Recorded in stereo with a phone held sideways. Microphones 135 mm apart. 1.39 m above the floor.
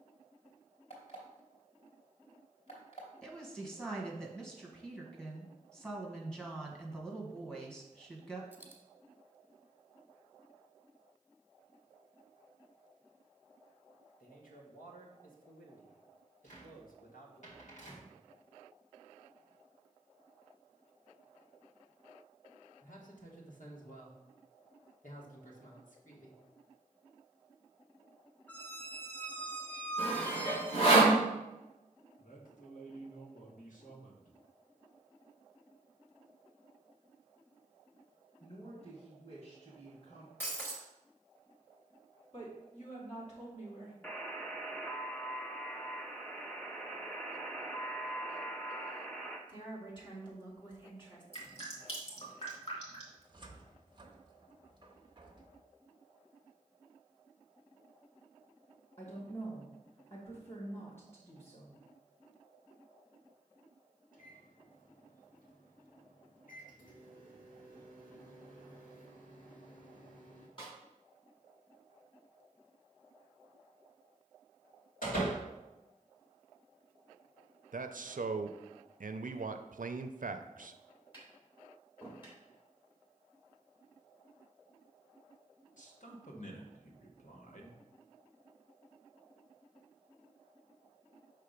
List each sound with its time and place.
0.9 s an alarm clock: 55° left (ahead or behind), 2.5 m
3.2 s a woman speaking: 5° left (ahead or behind), 1.5 m
8.5 s a dropped coin: 15° right (ahead or behind), 1.2 m
14.2 s a man speaking: 80° left, 1.5 m
16.4 s a cupboard door: 60° left (ahead or behind), 2 m
22.8 s a man speaking: 70° left (ahead or behind), 1.6 m
28.5 s a squeak: 10° left (ahead or behind), 0.7 m
30.0 s sawing: 45° left (ahead or behind), 2 m
32.2 s a man speaking: 70° left (ahead or behind), 1.8 m
38.4 s a woman speaking: 45° left (ahead or behind), 1.8 m
40.4 s breaking glass: 15° left (ahead or behind), 1.2 m
42.3 s a woman speaking: 55° left (ahead or behind), 2.5 m
44.0 s a buzzer: 10° left (ahead or behind), 0.7 m
49.5 s a woman speaking: 35° left (ahead or behind), 2 m
51.3 s dripping: 50° left (ahead or behind), 2 m
53.2 s a cupboard door: 35° right (ahead or behind), 0.8 m
59.0 s a woman speaking: 50° left (ahead or behind), 1.5 m
64.1 s a microwave: 70° left (ahead or behind), 1.7 m
70.6 s a snare drum: 40° left (ahead or behind), 3 m
75.0 s a door slam: 75° left (ahead or behind), 3 m
77.7 s a man speaking: 75° right (ahead or behind), 0.5 m
81.1 s tapping: 35° left (ahead or behind), 3 m
85.8 s a man speaking: 60° left (ahead or behind), 1.3 m